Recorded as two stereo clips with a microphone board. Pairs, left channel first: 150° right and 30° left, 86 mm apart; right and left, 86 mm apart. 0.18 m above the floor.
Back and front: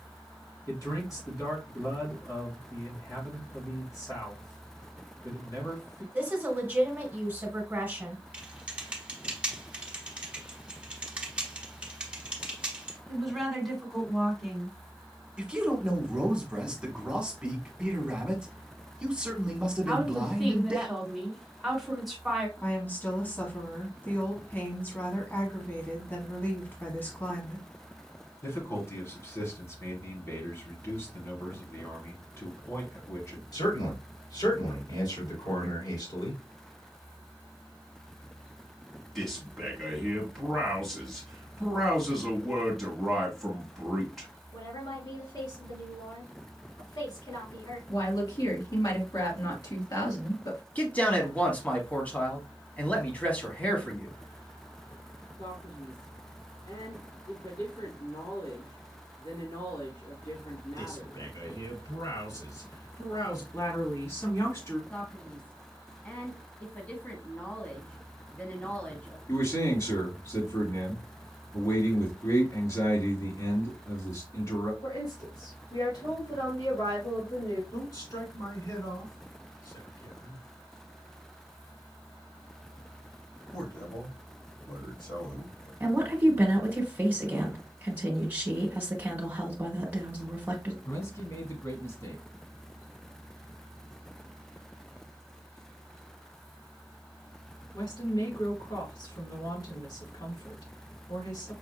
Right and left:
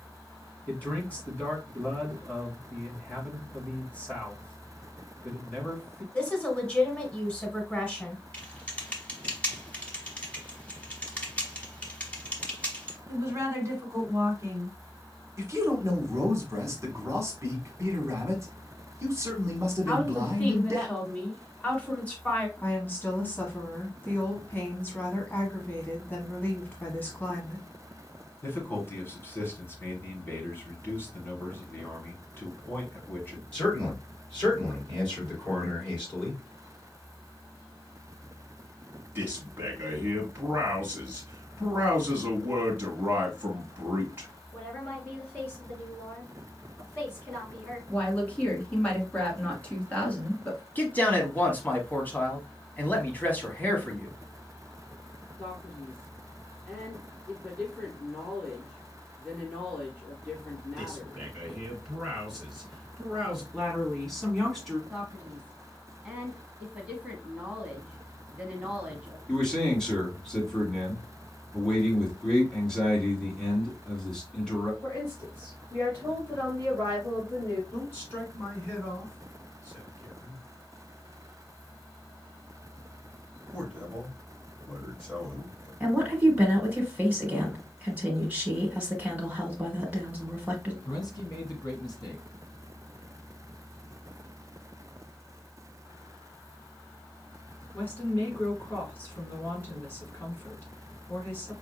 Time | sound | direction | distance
0.7 | a man speaking | 150° right | 1.7 m
6.1 | a woman speaking | 25° right | 1.3 m
8.3 | typing on a keyboard | 35° right | 1.0 m
13.1 | a woman speaking | 120° left | 1.6 m
15.4 | a man speaking | 100° left | 1.2 m
19.9 | a woman speaking | 55° right | 1.4 m
22.6 | a woman speaking | 115° right | 1.0 m
28.4 | a man speaking | 125° right | 1.3 m
33.5 | a man speaking | 165° right | 3 m
39.1 | a man speaking | 130° left | 1.2 m
44.5 | a woman speaking | 150° right | 3 m
47.9 | a woman speaking | 160° right | 1.8 m
50.8 | a man speaking | 110° right | 1.1 m
55.4 | a man speaking | 160° right | 2.5 m
60.8 | a man speaking | 175° left | 2 m
63.5 | a woman speaking | straight behind | 1.6 m
64.9 | a man speaking | 155° left | 1.3 m
69.3 | a man speaking | 170° right | 2 m
74.8 | a woman speaking | 145° right | 2.5 m
77.7 | a man speaking | 145° right | 2.5 m
83.5 | a man speaking | 170° right | 2.5 m
85.8 | a woman speaking | 50° left | 1.1 m
90.8 | a man speaking | 105° right | 1.5 m
97.7 | a woman speaking | 150° right | 2 m